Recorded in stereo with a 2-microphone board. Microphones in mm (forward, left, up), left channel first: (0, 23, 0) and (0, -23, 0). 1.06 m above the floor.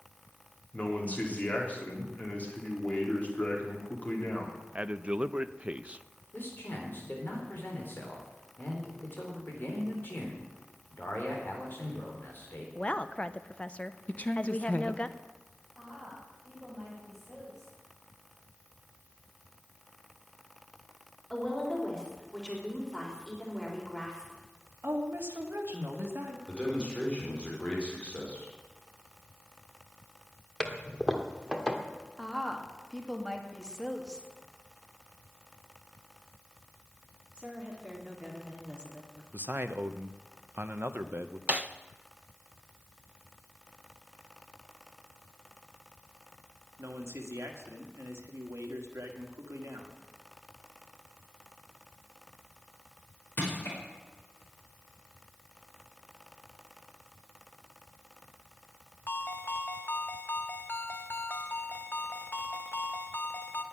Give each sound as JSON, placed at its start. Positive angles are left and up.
{"t": 0.7, "sound": "a man speaking", "side_deg": 35, "distance_m": 3.0}
{"t": 4.8, "sound": "a man speaking", "side_deg": -25, "distance_m": 0.6}
{"t": 6.3, "sound": "a man speaking", "side_deg": 45, "distance_m": 4.0}
{"t": 12.8, "sound": "a woman speaking", "side_deg": 25, "distance_m": 0.7}
{"t": 14.1, "sound": "a woman speaking", "side_deg": 35, "distance_m": 0.9}
{"t": 15.8, "sound": "a woman speaking", "side_deg": 15, "distance_m": 5.0}
{"t": 21.3, "sound": "a woman speaking", "side_deg": 15, "distance_m": 4.0}
{"t": 24.8, "sound": "a woman speaking", "side_deg": -50, "distance_m": 2.0}
{"t": 26.5, "sound": "a man speaking", "side_deg": 25, "distance_m": 4.0}
{"t": 30.6, "sound": "a toilet flushing", "side_deg": 15, "distance_m": 1.4}
{"t": 32.2, "sound": "a woman speaking", "side_deg": 15, "distance_m": 1.9}
{"t": 37.4, "sound": "a woman speaking", "side_deg": -20, "distance_m": 3.0}
{"t": 39.3, "sound": "a man speaking", "side_deg": -45, "distance_m": 0.8}
{"t": 41.5, "sound": "a snare drum", "side_deg": -30, "distance_m": 0.5}
{"t": 46.8, "sound": "a man speaking", "side_deg": -75, "distance_m": 1.8}
{"t": 53.4, "sound": "crushing", "side_deg": 60, "distance_m": 5.0}
{"t": 59.1, "sound": "a ringtone", "side_deg": 50, "distance_m": 1.0}